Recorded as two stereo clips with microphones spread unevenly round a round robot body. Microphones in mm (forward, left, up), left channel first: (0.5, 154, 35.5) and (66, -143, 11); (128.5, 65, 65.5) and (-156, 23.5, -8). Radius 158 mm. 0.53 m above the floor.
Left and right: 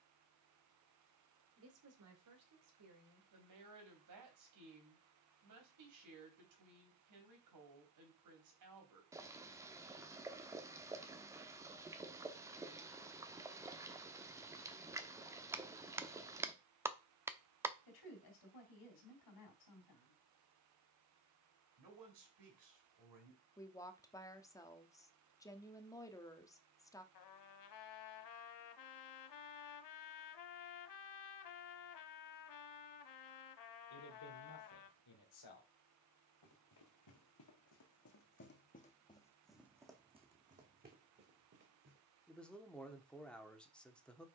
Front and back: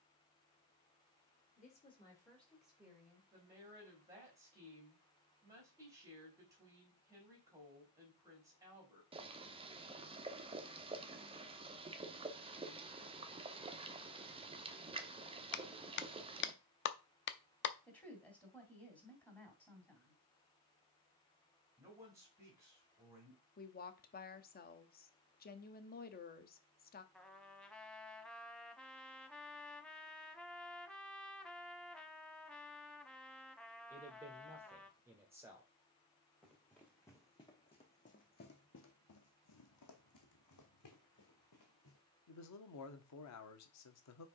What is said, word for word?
This was my first experience. The merit of that scheme must be shared between Henry Cole and Prince Albert. The truth as to what he is may come out sometime. No one speaks, Lorraine. We walked by ourselves, genuine loiterers, stopped. It had been nothing in itself. It was little more than four hours since the hook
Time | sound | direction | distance
1.6 | a woman speaking | 60° right | 2 m
3.3 | a woman speaking | 95° right | 3.5 m
9.1 | boiling | 145° right | 0.8 m
15.5 | a clap | 15° right | 0.7 m
17.9 | a woman speaking | 95° left | 3 m
21.8 | a man speaking | 95° right | 4 m
23.6 | a woman speaking | 35° left | 0.9 m
27.1 | a trumpet | 90° left | 0.8 m
33.9 | a man speaking | 115° left | 1.4 m
36.4 | running footsteps | 95° left | 3 m
42.3 | a man speaking | 10° left | 1.2 m